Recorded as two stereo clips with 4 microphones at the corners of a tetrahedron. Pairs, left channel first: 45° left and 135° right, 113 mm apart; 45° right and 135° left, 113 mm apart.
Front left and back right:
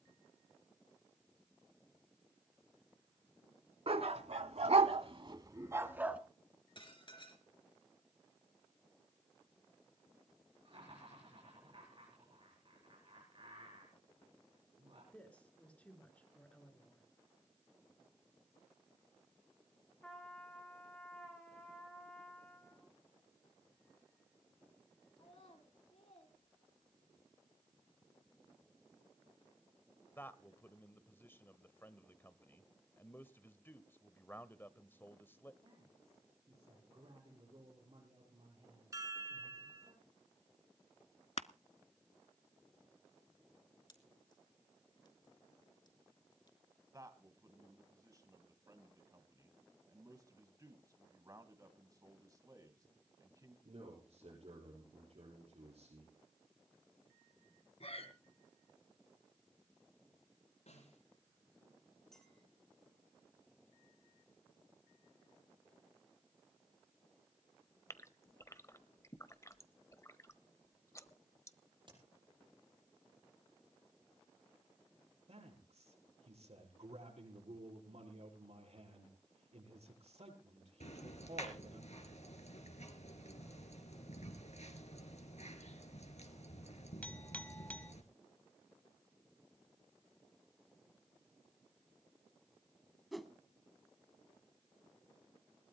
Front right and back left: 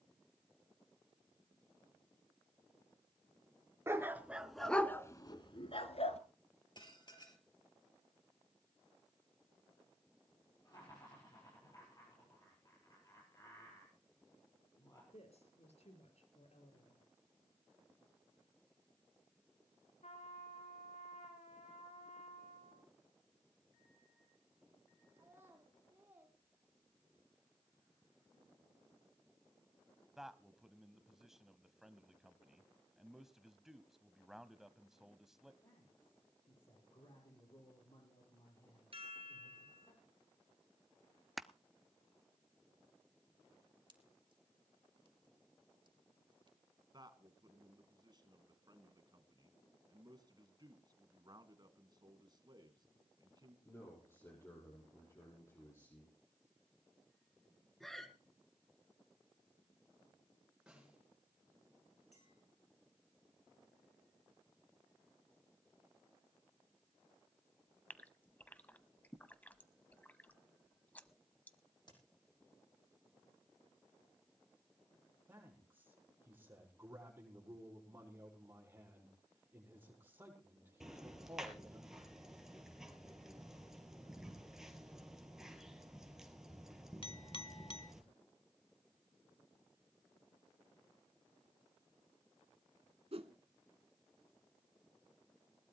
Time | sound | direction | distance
3.9 | a dog barking | 160° right | 1.5 m
6.8 | dishes clattering | straight ahead | 3 m
10.7 | laughter | 100° right | 5.5 m
15.1 | a woman speaking | 35° right | 5 m
20.0 | a trumpet | 35° right | 5.5 m
25.2 | a child speaking | 65° left | 4.5 m
30.2 | a man speaking | 55° left | 0.9 m
35.6 | a man speaking | 90° right | 7 m
38.9 | a chime | 165° left | 2.5 m
41.4 | crushing | 45° left | 0.6 m
43.9 | a pop | 90° left | 4 m
46.9 | a man speaking | 175° left | 2.0 m
53.6 | a man speaking | 110° right | 6.5 m
57.8 | breathing | 40° left | 2.5 m
60.7 | a snare drum | 55° left | 9.5 m
62.1 | a clink | 40° right | 8.5 m
67.9 | a gasp | 15° left | 0.9 m
71.9 | a crack | 90° right | 7.5 m
75.3 | a man speaking | 155° right | 6.5 m
80.8 | ticking | 50° left | 3 m
87.0 | a clink | 30° right | 0.9 m
93.1 | a whoosh | 135° left | 1.2 m